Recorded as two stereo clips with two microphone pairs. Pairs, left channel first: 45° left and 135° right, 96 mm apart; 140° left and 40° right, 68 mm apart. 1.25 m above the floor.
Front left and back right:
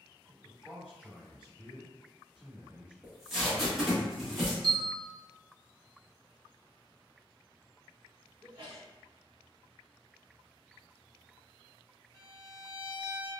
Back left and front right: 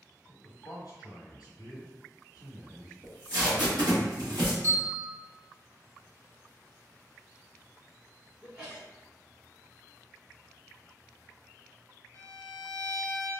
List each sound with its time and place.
0.3 s a man speaking: 120° left, 0.9 m
3.0 s tape being pulled: 45° right, 1.3 m
4.6 s a bell: 85° right, 1.1 m
8.4 s a sneeze: 105° right, 1.4 m
12.1 s a violin: 100° left, 0.8 m